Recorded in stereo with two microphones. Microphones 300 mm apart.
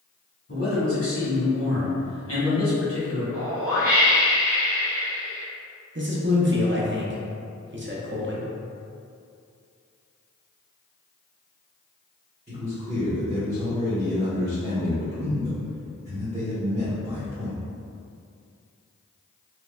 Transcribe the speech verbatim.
The weather was exceedingly warm, and on this particular "This is Bloomfield, I think," he said coldly. It was clear that there was already an understanding between them, and that they had met my appointment.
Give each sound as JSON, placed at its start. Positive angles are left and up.
{"t": 0.5, "sound": "a man speaking", "side_deg": 45, "distance_m": 1.3}
{"t": 3.3, "sound": "a whoosh", "side_deg": -45, "distance_m": 1.6}
{"t": 6.0, "sound": "a man speaking", "side_deg": -40, "distance_m": 0.6}
{"t": 12.5, "sound": "a man speaking", "side_deg": -20, "distance_m": 1.2}